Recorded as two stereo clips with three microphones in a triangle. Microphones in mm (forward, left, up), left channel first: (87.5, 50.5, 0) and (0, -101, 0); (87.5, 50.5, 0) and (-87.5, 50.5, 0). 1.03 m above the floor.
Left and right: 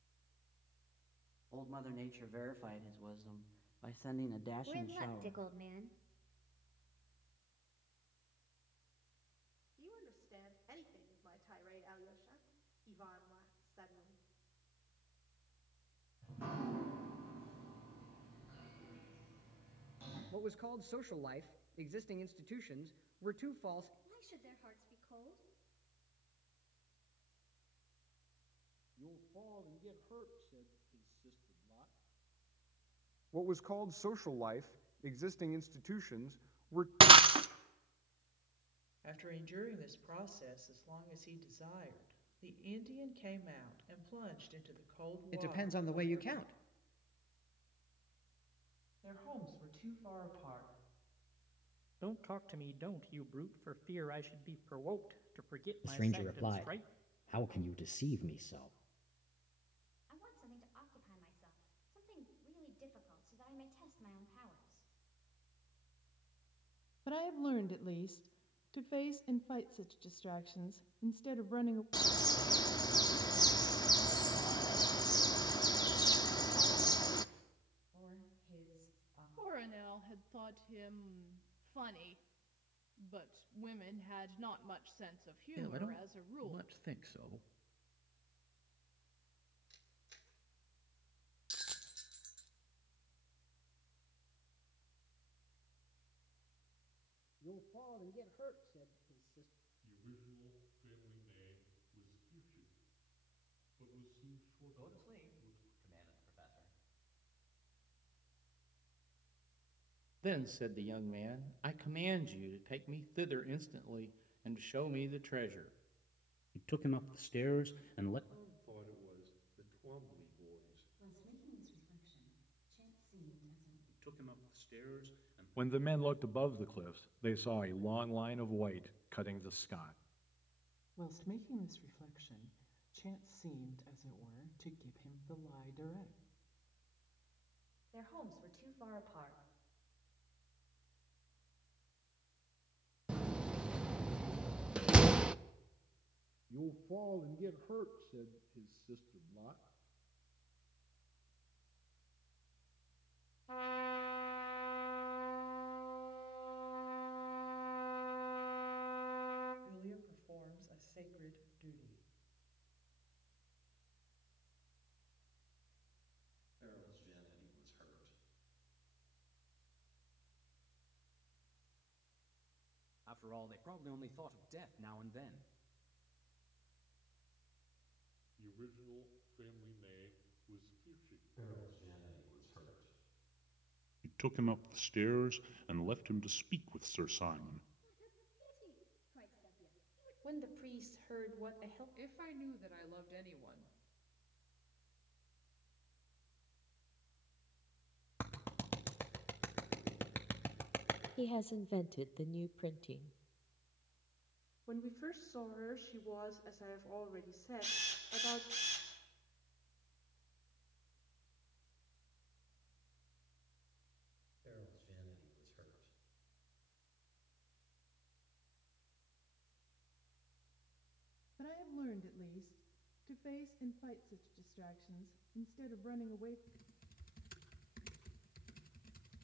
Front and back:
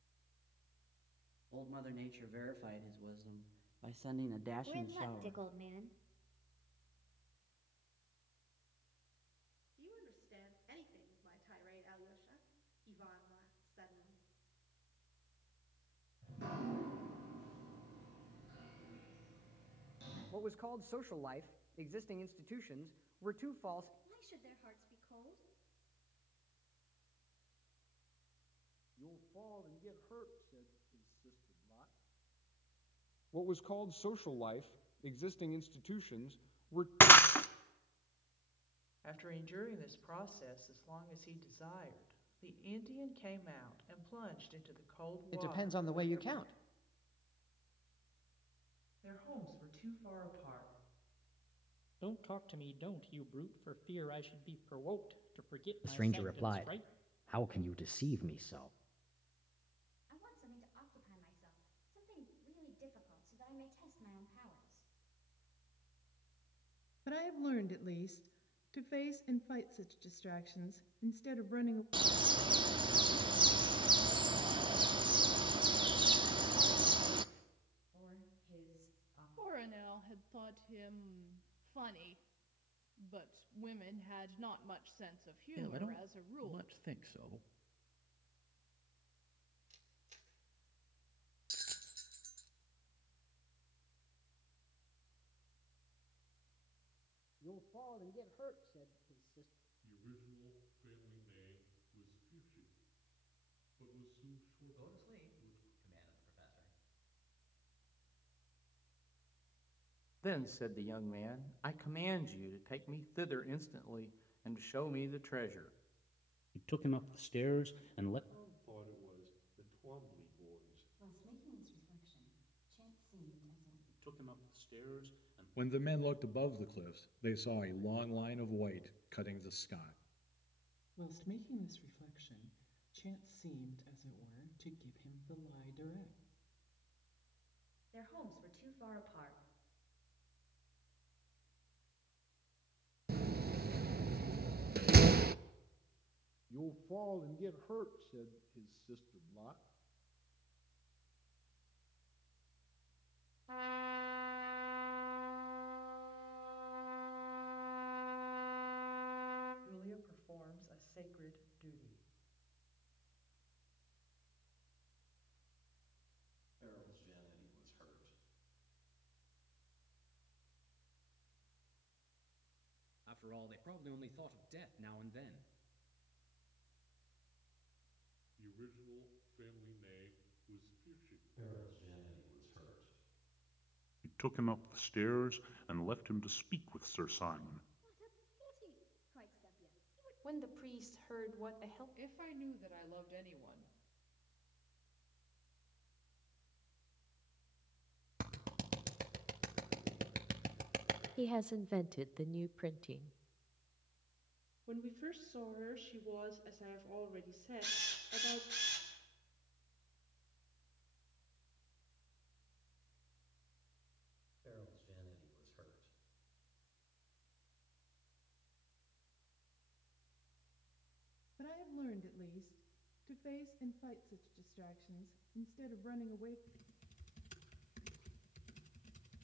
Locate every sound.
1.5 s a man speaking: 170° left, 2.5 m; by 5.5 s 30° left, 1.0 m
4.7 s a woman speaking: 140° right, 1.2 m
9.8 s a woman speaking: 170° left, 3.5 m
16.2 s dripping: 160° left, 10 m
20.3 s a man speaking: 105° right, 0.6 m
24.1 s a woman speaking: 155° right, 3 m
29.0 s a man speaking: 75° right, 1.3 m
33.3 s a man speaking: 50° right, 0.6 m
37.0 s breaking glass: 75° right, 0.7 m
39.0 s a woman speaking: 80° right, 2.0 m
45.3 s a woman speaking: 60° left, 0.9 m
49.0 s a woman speaking: straight behind, 5.5 m
52.0 s a man speaking: 50° right, 1.0 m
55.8 s a man speaking: 80° left, 0.6 m
60.1 s a woman speaking: 155° left, 5 m
67.1 s a woman speaking: straight ahead, 0.9 m
71.9 s a bird: 120° left, 0.7 m
77.9 s a woman speaking: 160° right, 5 m
79.4 s a woman speaking: 150° right, 0.8 m
85.6 s a man speaking: 145° right, 0.6 m
89.7 s a camera shutter: 130° right, 2.5 m
91.5 s a bell: 155° left, 1.0 m
97.4 s a man speaking: 55° left, 1.0 m
99.8 s a man speaking: 165° right, 9.5 m
104.7 s a man speaking: 165° left, 5 m
110.2 s a man speaking: 75° right, 0.9 m
116.5 s a man speaking: 40° left, 0.5 m
118.3 s a man speaking: 135° right, 3.5 m
121.0 s a woman speaking: 120° right, 6 m
123.9 s a man speaking: 120° right, 2.5 m
125.6 s a man speaking: 20° right, 0.7 m
131.0 s a woman speaking: 10° right, 1.2 m
137.9 s a woman speaking: 170° left, 4 m
143.1 s a door slam: 155° left, 0.5 m
146.5 s a man speaking: 90° right, 0.9 m
153.5 s a trumpet: 120° left, 2.5 m
159.7 s a woman speaking: 80° right, 2 m
166.6 s a man speaking: 140° right, 8 m
173.1 s a man speaking: 170° left, 1.0 m
178.4 s a man speaking: straight behind, 3 m
181.4 s a man speaking: 135° left, 7 m
184.0 s a man speaking: 80° right, 0.6 m
187.8 s a woman speaking: 90° left, 2 m
190.2 s a woman speaking: 90° right, 2.5 m
192.0 s a woman speaking: 140° right, 2 m
198.2 s a clap: 140° left, 1.3 m
201.2 s a woman speaking: 95° left, 0.5 m
204.7 s a woman speaking: 135° left, 2.5 m
207.6 s a drill: 170° right, 4 m
214.4 s a man speaking: 105° right, 4 m
221.4 s a woman speaking: 30° left, 1.0 m
226.5 s typing on a keyboard: 35° left, 1.2 m